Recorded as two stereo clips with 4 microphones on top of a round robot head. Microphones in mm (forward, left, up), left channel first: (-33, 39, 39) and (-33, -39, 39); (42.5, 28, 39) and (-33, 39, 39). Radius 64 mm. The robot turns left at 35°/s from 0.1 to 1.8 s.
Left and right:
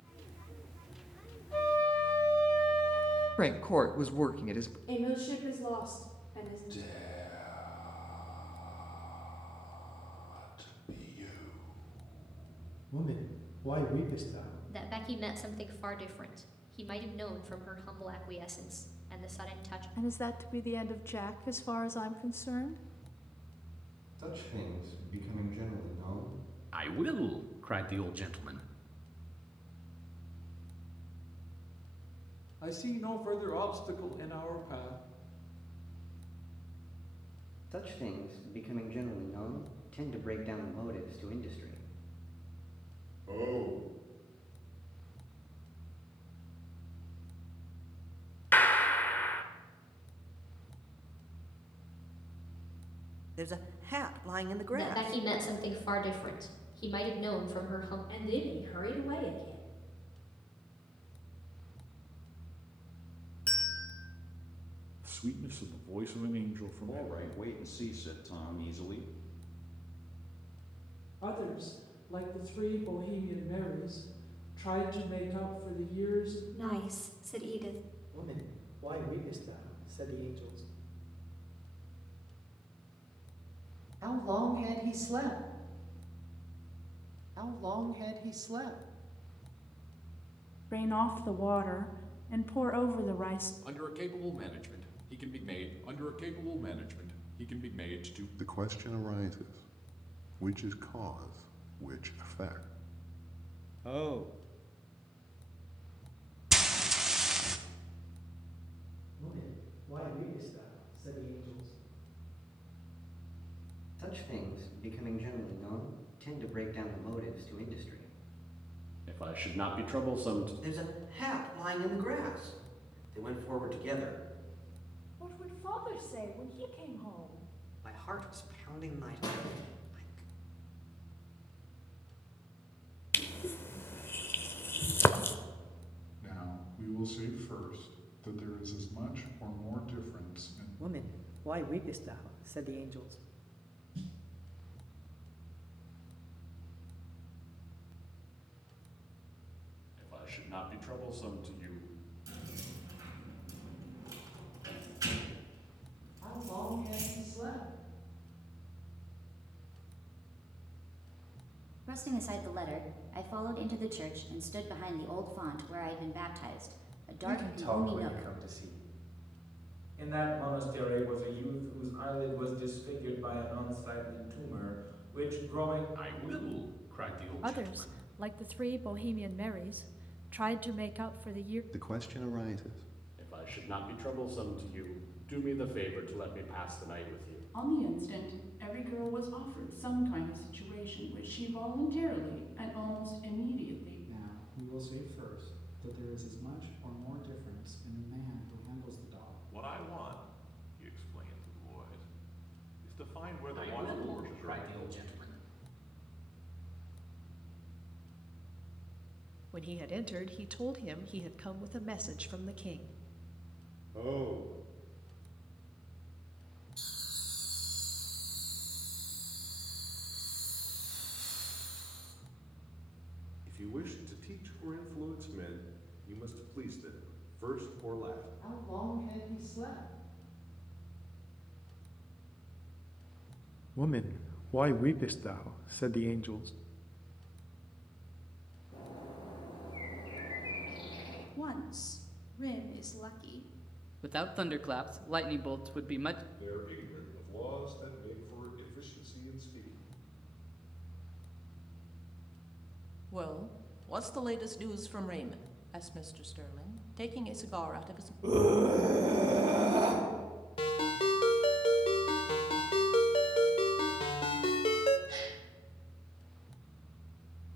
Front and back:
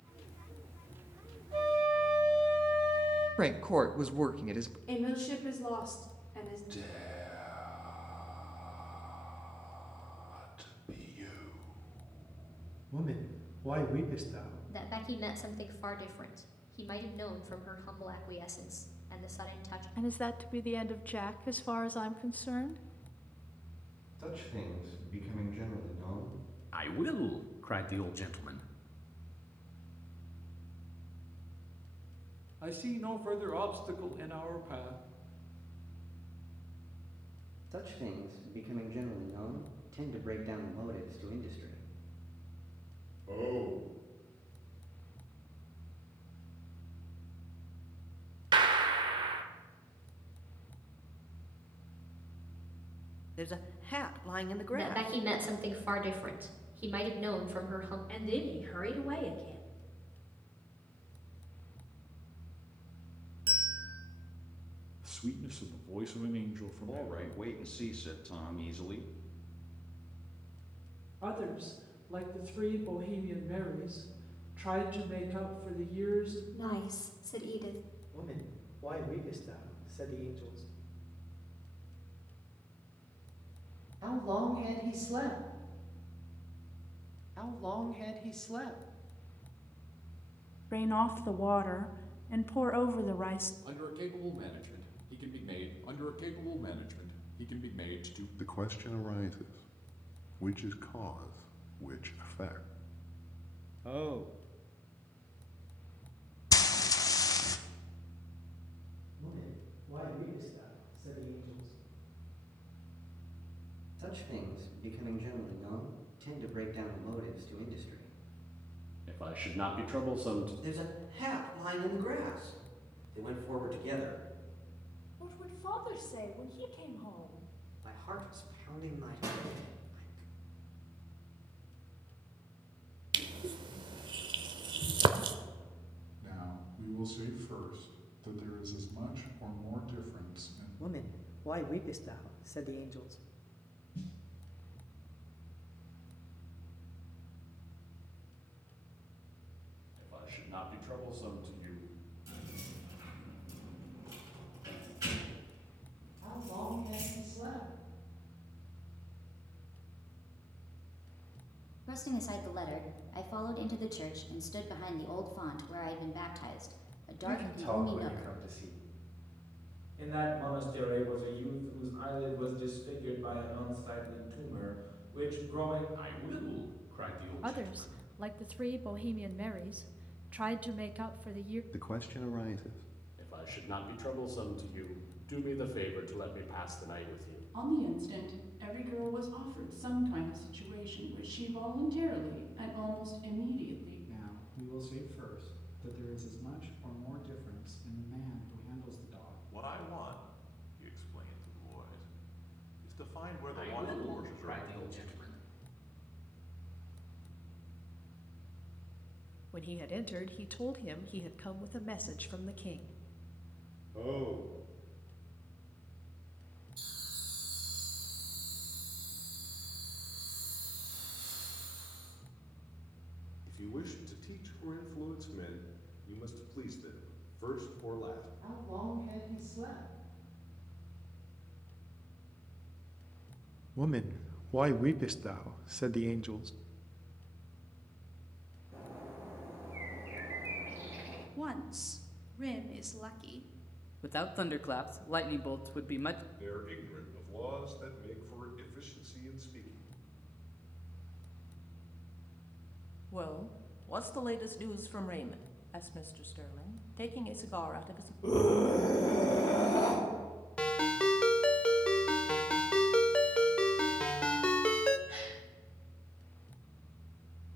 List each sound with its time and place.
1.5 s a flute: 170° left, 4 m; by 3.3 s 160° left, 4 m
3.4 s a woman speaking: 120° left, 0.6 m
4.9 s a woman speaking: 60° left, 1.9 m
6.7 s whispering: 100° left, 2 m
12.9 s a man speaking: 95° left, 3.5 m
14.7 s a woman speaking: 5° left, 1.3 m
20.0 s a woman speaking: 50° left, 0.7 m
24.2 s a man speaking: 115° right, 4 m
26.7 s a man speaking: 30° right, 0.8 m
32.6 s a man speaking: 115° left, 1.4 m
37.7 s a man speaking: 155° left, 1.4 m
43.3 s a man speaking: 140° right, 5 m
48.5 s a gunshot: 155° left, 1.1 m
53.4 s a man speaking: 65° right, 0.7 m
54.7 s a woman speaking: 105° left, 2.5 m
58.1 s a woman speaking: 65° left, 2 m
63.5 s a bell: 165° left, 3 m
65.0 s a man speaking: 115° right, 0.8 m
66.9 s a man speaking: 65° left, 1.1 m
71.2 s a woman speaking: 105° left, 2.5 m
76.5 s a woman speaking: straight ahead, 1.8 m
78.1 s a man speaking: 90° right, 3.5 m
84.0 s a woman speaking: 140° right, 3.5 m
87.4 s a woman speaking: 90° right, 1.2 m
90.7 s a woman speaking: 40° left, 0.8 m
93.6 s a man speaking: straight behind, 1.9 m
95.8 s a man speaking: 5° right, 1.1 m
98.4 s a man speaking: 55° right, 0.7 m
103.8 s a man speaking: 160° right, 0.5 m
106.5 s frying: 5° right, 0.6 m
109.2 s a man speaking: 170° left, 6 m
114.0 s a man speaking: 165° left, 4.5 m
119.1 s a man speaking: 140° right, 1.4 m
120.6 s a man speaking: 165° right, 6 m
125.2 s a woman speaking: 15° left, 1.9 m
127.8 s a man speaking: straight behind, 2.5 m
129.2 s a squeak: 125° left, 5 m
133.1 s crushing: 150° left, 0.7 m
136.2 s a man speaking: 165° left, 3.5 m
140.8 s a man speaking: 40° right, 0.9 m
143.9 s a snare drum: 80° right, 2.5 m
150.0 s a man speaking: 175° left, 4 m
152.3 s keys jangling: 135° right, 5.5 m
156.2 s a woman speaking: straight behind, 6 m
161.9 s a woman speaking: 35° right, 1.2 m
167.2 s a man speaking: 125° right, 3 m
170.0 s a man speaking: 145° right, 6 m
175.9 s a man speaking: 175° right, 4 m
177.4 s a woman speaking: 135° right, 0.7 m
181.7 s a man speaking: straight ahead, 0.6 m
183.2 s a man speaking: 20° left, 2.5 m
187.5 s a woman speaking: 155° left, 5 m
194.1 s a man speaking: 115° right, 3 m
199.5 s a man speaking: 20° left, 1.9 m
203.6 s a man speaking: 75° right, 3.5 m
209.5 s a woman speaking: 40° right, 0.7 m
213.9 s a man speaking: 125° right, 1.7 m
216.8 s laughter: 170° left, 4 m
223.5 s a man speaking: 30° right, 1.8 m
228.4 s a woman speaking: 155° left, 4 m
233.8 s a man speaking: 110° left, 0.6 m
238.7 s a bird: 115° left, 3 m
241.4 s a woman speaking: 85° left, 1.4 m
244.0 s a man speaking: 25° right, 0.7 m
246.4 s a man speaking: 90° left, 4.5 m
253.1 s a woman speaking: 10° right, 0.9 m
258.2 s a scream: 45° right, 2.5 m
260.6 s a ringtone: 65° left, 0.9 m
265.1 s a gasp: 120° right, 4 m